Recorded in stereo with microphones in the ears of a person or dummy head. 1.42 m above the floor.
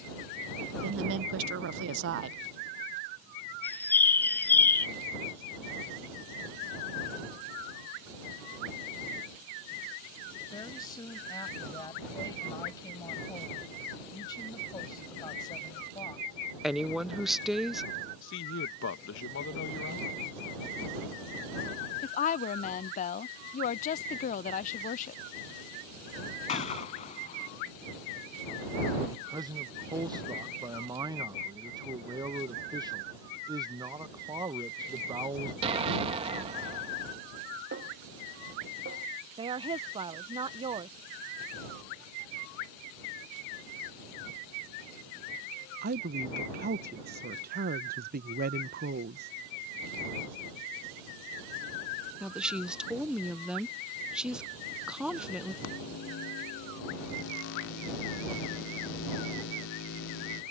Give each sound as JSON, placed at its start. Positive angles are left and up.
{"t": 0.8, "sound": "a woman speaking", "side_deg": -70}
{"t": 3.6, "sound": "a bird", "side_deg": 5}
{"t": 10.5, "sound": "a woman speaking", "side_deg": 20}
{"t": 16.6, "sound": "a woman speaking", "side_deg": -5}
{"t": 18.2, "sound": "a woman speaking", "side_deg": 65}
{"t": 22.0, "sound": "a woman speaking", "side_deg": 40}
{"t": 26.5, "sound": "a gunshot", "side_deg": 40}
{"t": 29.1, "sound": "a man speaking", "side_deg": -15}
{"t": 35.6, "sound": "an explosion", "side_deg": -30}
{"t": 37.7, "sound": "a snare drum", "side_deg": -50}
{"t": 39.4, "sound": "a woman speaking", "side_deg": -25}
{"t": 45.8, "sound": "a woman speaking", "side_deg": -45}
{"t": 52.2, "sound": "a woman speaking", "side_deg": -5}
{"t": 55.6, "sound": "a microwave", "side_deg": 75}